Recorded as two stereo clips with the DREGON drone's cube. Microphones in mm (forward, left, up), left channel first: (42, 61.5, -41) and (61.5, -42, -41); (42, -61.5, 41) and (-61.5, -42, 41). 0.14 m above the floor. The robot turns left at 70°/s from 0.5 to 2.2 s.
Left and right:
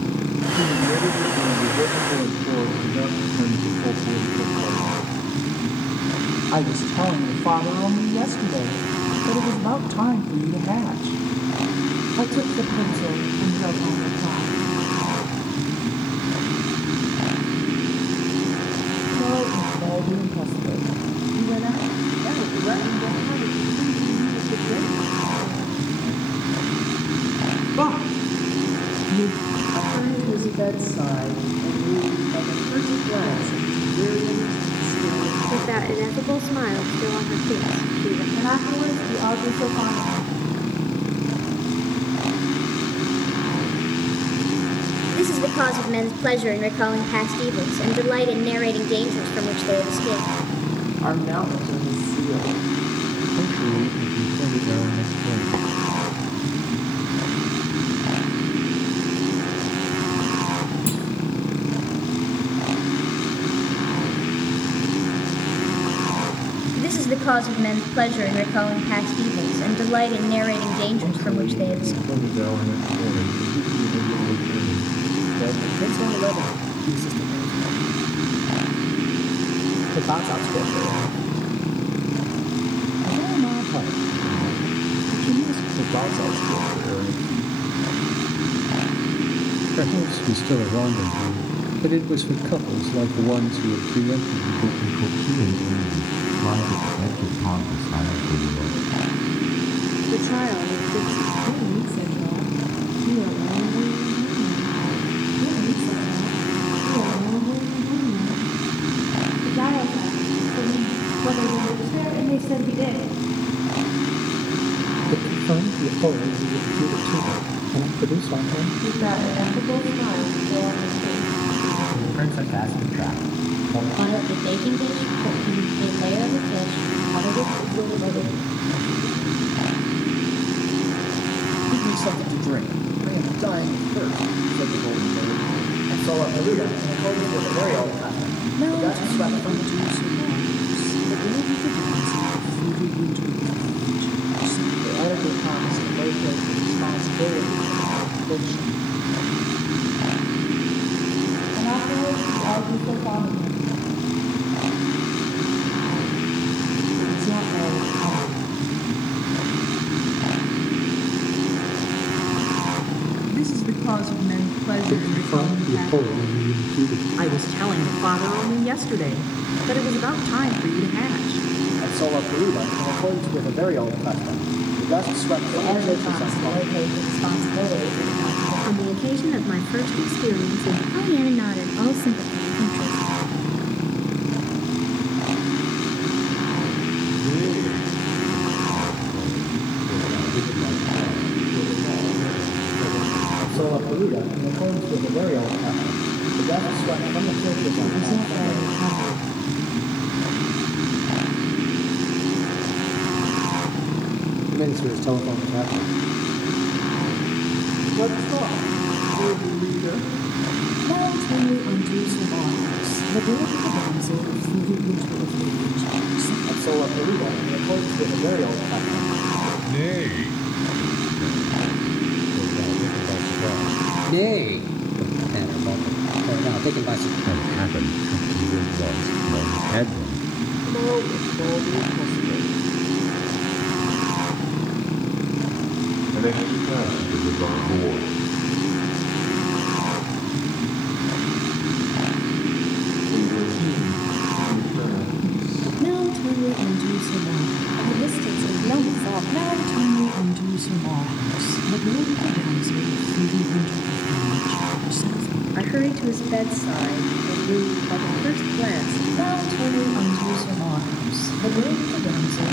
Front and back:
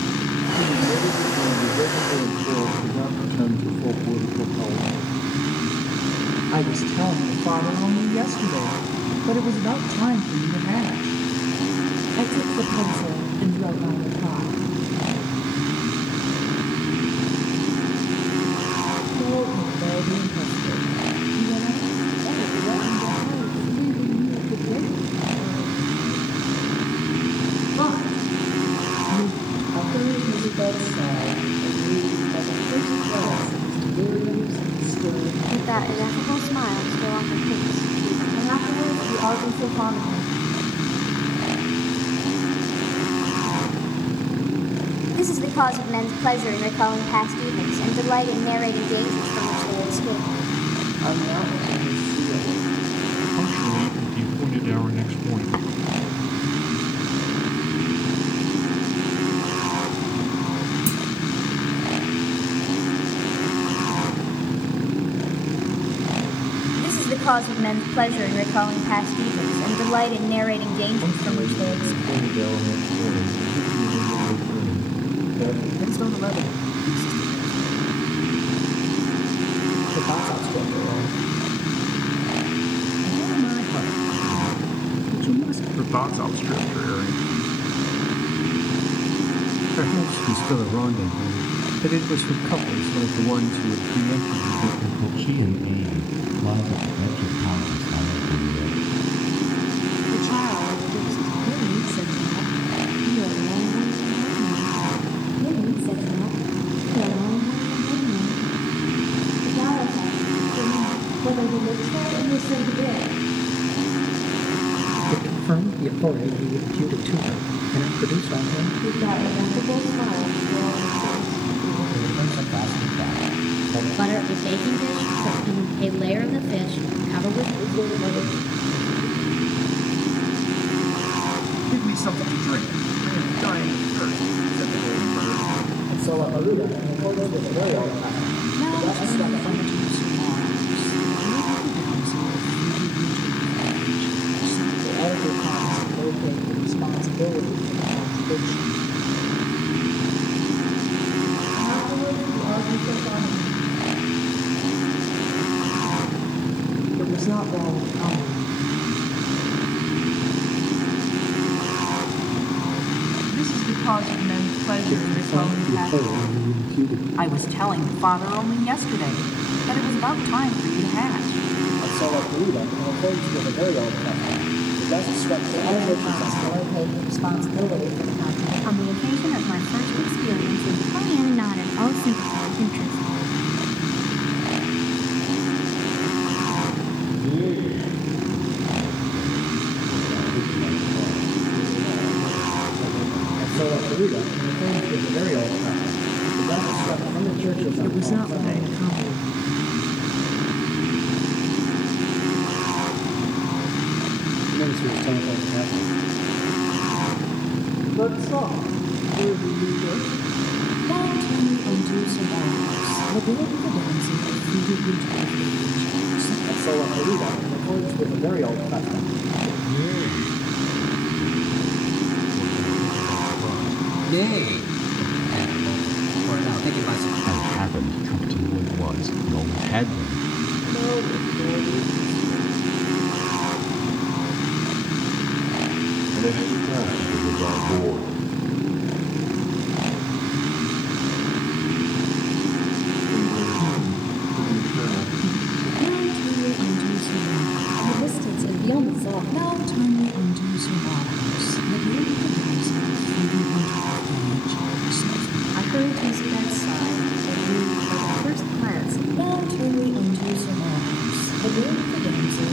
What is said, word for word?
I was telling your father only yesterday that it was about time for you to hatch. I took the pencil and wrote on the top. So it was very impressive. You went out, that was the right and behind the great. But you uttered his bedside and moved as a perfect glass into brilliant. With that ineffable smile still on her face, and afterwards the argued so fondly. This is the cause of men's pleasure in recalling past evils, and delight in narrating dangers from which they have escaped. Our mountains in the field. Punctually, we pointed our next point. The cause of men's pleasure in recalling past evils, and delight in narrating dangers from which they have escaped. The box out scripture. Oh my heart. The box out scripture area. Perhaps we still a rendezvous, but it was for couples like the ones who had preempted the biblical key. Private adventure conference I have been there. The child with Dixie's parents said that he a long way home. Parents said that he a long way home. The dial had for me when they were little and they said to bed. It confirmed the authority we imputed to her, and I produced on her with that remarkable smile for all her face. The prince had fastened trap. Butter up the baking dish, put a layer of the fish, cover with a little bit of Give me something to drink. I am dying of thirst, said the golden bird. And so up the leader, and called it with a very old time. But that's just what fun to do some more. The editor promised to locate the responsibility for the contradiction. And afterwards, he argued so fondly. Not very common. This is the cause of men's pleasure in recalling past. I was telling your father only yesterday that it was about time for you to hatch. I saw a Garuda in accordance with a very old custom. The dust swept the actual responsibility for the contract. On the occasion of my first experience in Diana nodded all sympathy and interest. In accordance with a very old custom, the dust swept from the churches on the south side of the country. The minister's telephone captain. Let's talk, worthy reader. Now tell me unto Sir Barnes, the bird of the dancer of fruity winter of age. And so up the reader, in accordance with a very old custom. Nay. Nay! And or now taken by some what happened to you was no had one. No, it's all possible. And then he passed was on board. Now turn we unto Sir Barnes. And the distance of the only thought. Now turn we unto Sir Barnes. The bird of the dancer of fruity winter. I hurried to his bedside and knew by the first glance, now turn we unto Sir Barnes, the bird of the dancer.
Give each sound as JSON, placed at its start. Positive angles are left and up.
{"t": 0.6, "sound": "a man speaking", "azimuth_deg": 40, "distance_m": 5.5}
{"t": 6.5, "sound": "a woman speaking", "azimuth_deg": -140, "distance_m": 3.0}
{"t": 12.2, "sound": "a woman speaking", "azimuth_deg": -130, "distance_m": 4.5}
{"t": 19.1, "sound": "a woman speaking", "azimuth_deg": -15, "distance_m": 3.0}
{"t": 21.4, "sound": "a woman speaking", "azimuth_deg": -50, "distance_m": 5.0}
{"t": 27.8, "sound": "a woman speaking", "azimuth_deg": 5, "distance_m": 2.0}
{"t": 29.7, "sound": "a woman speaking", "azimuth_deg": -155, "distance_m": 6.0}
{"t": 35.5, "sound": "a woman speaking", "azimuth_deg": -20, "distance_m": 1.5}
{"t": 38.4, "sound": "a woman speaking", "azimuth_deg": -130, "distance_m": 6.5}
{"t": 45.1, "sound": "a woman speaking", "azimuth_deg": 10, "distance_m": 1.2}
{"t": 51.0, "sound": "a woman speaking", "azimuth_deg": -160, "distance_m": 7.5}
{"t": 53.4, "sound": "a man speaking", "azimuth_deg": -110, "distance_m": 1.2}
{"t": 55.5, "sound": "tapping", "azimuth_deg": -55, "distance_m": 1.4}
{"t": 60.9, "sound": "a clunk", "azimuth_deg": -140, "distance_m": 2.0}
{"t": 66.8, "sound": "a woman speaking", "azimuth_deg": 30, "distance_m": 1.3}
{"t": 71.0, "sound": "a man speaking", "azimuth_deg": -135, "distance_m": 6.0}
{"t": 75.8, "sound": "a man speaking", "azimuth_deg": -45, "distance_m": 1.3}
{"t": 80.0, "sound": "a man speaking", "azimuth_deg": -35, "distance_m": 4.0}
{"t": 83.0, "sound": "a man speaking", "azimuth_deg": -70, "distance_m": 1.9}
{"t": 85.8, "sound": "a man speaking", "azimuth_deg": -80, "distance_m": 1.5}
{"t": 89.8, "sound": "a man speaking", "azimuth_deg": -65, "distance_m": 1.5}
{"t": 94.8, "sound": "a man speaking", "azimuth_deg": 165, "distance_m": 3.0}
{"t": 100.1, "sound": "a woman speaking", "azimuth_deg": -35, "distance_m": 1.7}
{"t": 101.5, "sound": "a woman speaking", "azimuth_deg": -105, "distance_m": 7.5}
{"t": 105.4, "sound": "a woman speaking", "azimuth_deg": -120, "distance_m": 8.5}
{"t": 109.5, "sound": "a woman speaking", "azimuth_deg": -140, "distance_m": 8.5}
{"t": 115.1, "sound": "a man speaking", "azimuth_deg": -115, "distance_m": 2.5}
{"t": 118.8, "sound": "a woman speaking", "azimuth_deg": -140, "distance_m": 9.5}
{"t": 121.9, "sound": "a man speaking", "azimuth_deg": 180, "distance_m": 7.5}
{"t": 124.0, "sound": "a woman speaking", "azimuth_deg": -95, "distance_m": 3.5}
{"t": 127.6, "sound": "a man speaking", "azimuth_deg": -70, "distance_m": 7.5}
{"t": 131.7, "sound": "a man speaking", "azimuth_deg": -55, "distance_m": 2.5}
{"t": 135.9, "sound": "a man speaking", "azimuth_deg": -170, "distance_m": 9.5}
{"t": 138.6, "sound": "a woman speaking", "azimuth_deg": -65, "distance_m": 1.2}
{"t": 144.8, "sound": "a woman speaking", "azimuth_deg": -60, "distance_m": 4.0}
{"t": 151.6, "sound": "a woman speaking", "azimuth_deg": 170, "distance_m": 3.0}
{"t": 157.0, "sound": "a woman speaking", "azimuth_deg": -90, "distance_m": 8.0}
{"t": 163.3, "sound": "a woman speaking", "azimuth_deg": 55, "distance_m": 1.2}
{"t": 164.9, "sound": "a man speaking", "azimuth_deg": -165, "distance_m": 3.0}
{"t": 167.2, "sound": "a woman speaking", "azimuth_deg": -30, "distance_m": 1.7}
{"t": 171.8, "sound": "a man speaking", "azimuth_deg": -45, "distance_m": 3.5}
{"t": 175.5, "sound": "a woman speaking", "azimuth_deg": -135, "distance_m": 6.5}
{"t": 178.7, "sound": "a woman speaking", "azimuth_deg": -170, "distance_m": 1.6}
{"t": 180.9, "sound": "a woman speaking", "azimuth_deg": -125, "distance_m": 1.2}
{"t": 187.2, "sound": "a man speaking", "azimuth_deg": -160, "distance_m": 7.5}
{"t": 193.4, "sound": "a man speaking", "azimuth_deg": -115, "distance_m": 3.0}
{"t": 197.8, "sound": "a woman speaking", "azimuth_deg": -105, "distance_m": 1.9}
{"t": 204.5, "sound": "a man speaking", "azimuth_deg": -35, "distance_m": 2.5}
{"t": 207.9, "sound": "a woman speaking", "azimuth_deg": -75, "distance_m": 6.5}
{"t": 210.9, "sound": "a woman speaking", "azimuth_deg": -80, "distance_m": 6.0}
{"t": 216.5, "sound": "a man speaking", "azimuth_deg": -70, "distance_m": 4.5}
{"t": 219.7, "sound": "a man speaking", "azimuth_deg": 0, "distance_m": 1.6}
{"t": 224.1, "sound": "a man speaking", "azimuth_deg": -45, "distance_m": 2.0}
{"t": 227.3, "sound": "a man speaking", "azimuth_deg": -75, "distance_m": 1.1}
{"t": 230.7, "sound": "a woman speaking", "azimuth_deg": -25, "distance_m": 2.5}
{"t": 236.1, "sound": "a man speaking", "azimuth_deg": -130, "distance_m": 7.0}
{"t": 243.1, "sound": "a man speaking", "azimuth_deg": -90, "distance_m": 9.5}
{"t": 245.8, "sound": "a woman speaking", "azimuth_deg": 5, "distance_m": 2.5}
{"t": 247.8, "sound": "a woman speaking", "azimuth_deg": -45, "distance_m": 4.5}
{"t": 249.3, "sound": "a woman speaking", "azimuth_deg": 0, "distance_m": 2.0}
{"t": 255.6, "sound": "a woman speaking", "azimuth_deg": -155, "distance_m": 1.9}
{"t": 259.1, "sound": "a woman speaking", "azimuth_deg": 180, "distance_m": 5.0}